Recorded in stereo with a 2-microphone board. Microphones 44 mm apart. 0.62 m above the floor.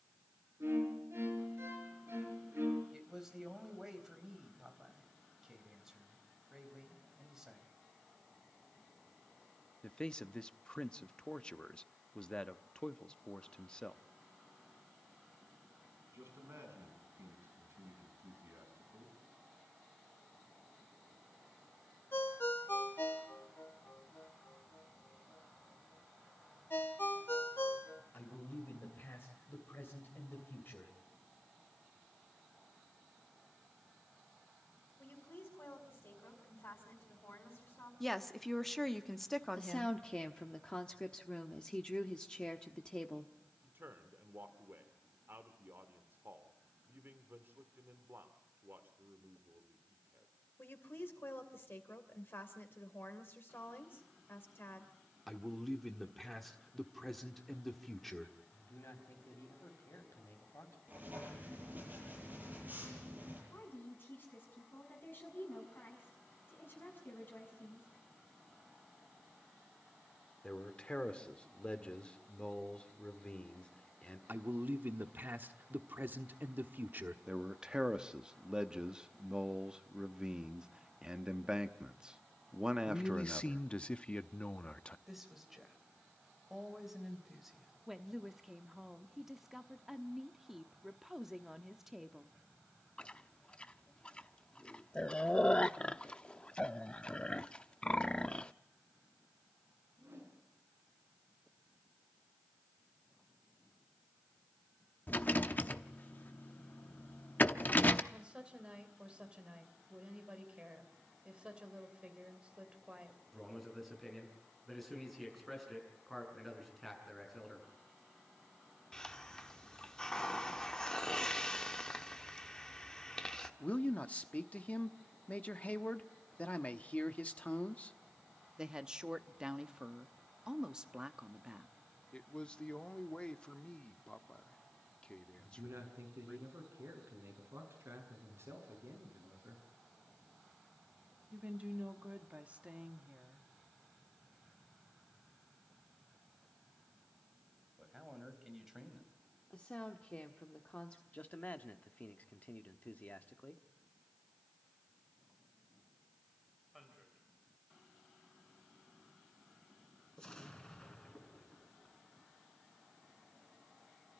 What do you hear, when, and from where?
0.6 s a violin: 65° right (ahead or behind), 4 m
2.9 s a man speaking: 10° right (ahead or behind), 4 m
9.8 s a man speaking: 20° left (ahead or behind), 0.6 m
16.1 s a man speaking: 80° right, 6 m
22.1 s a ringtone: 55° left (ahead or behind), 1.5 m
28.1 s a man speaking: 50° left (ahead or behind), 3 m
35.0 s a woman speaking: 60° left (ahead or behind), 4.5 m
38.0 s a woman speaking: 5° left (ahead or behind), 1.0 m
39.5 s a woman speaking: 20° left (ahead or behind), 1.0 m
43.6 s a man speaking: 55° right (ahead or behind), 1.9 m
50.6 s a woman speaking: 55° left (ahead or behind), 3 m
55.3 s a man speaking: 5° left (ahead or behind), 1.4 m
58.5 s a man speaking: 75° left (ahead or behind), 4.5 m
60.9 s writing: 40° right (ahead or behind), 8.5 m
63.5 s a woman speaking: 45° left (ahead or behind), 6.5 m
70.4 s a man speaking: 25° left (ahead or behind), 2 m
74.3 s a man speaking: 50° right (ahead or behind), 1.0 m
77.3 s a man speaking: 20° right (ahead or behind), 1.0 m
82.9 s a man speaking: 25° left (ahead or behind), 0.6 m
85.1 s a woman speaking: 5° right (ahead or behind), 3 m
87.9 s a woman speaking: 5° right (ahead or behind), 0.9 m
93.0 s chewing: 25° left (ahead or behind), 0.5 m
99.9 s a whoosh: 65° right (ahead or behind), 7 m
105.1 s a rattle: 40° left (ahead or behind), 0.8 m
108.1 s a woman speaking: 25° right (ahead or behind), 3 m
113.3 s a man speaking: 5° left (ahead or behind), 6 m
118.9 s a hiss: 15° left (ahead or behind), 1.1 m
123.6 s a man speaking: 30° left (ahead or behind), 1.1 m
128.6 s a woman speaking: 20° right (ahead or behind), 0.9 m
132.1 s a man speaking: 20° left (ahead or behind), 1.0 m
135.4 s a man speaking: 70° right (ahead or behind), 6 m
141.3 s a woman speaking: 35° right (ahead or behind), 1.3 m
147.8 s a man speaking: 5° right (ahead or behind), 3 m
149.5 s a woman speaking: 30° left (ahead or behind), 1.2 m
151.1 s a man speaking: 35° left (ahead or behind), 1.2 m
156.7 s a man speaking: centre (ahead or behind), 3 m
160.2 s an explosion: 20° left (ahead or behind), 2 m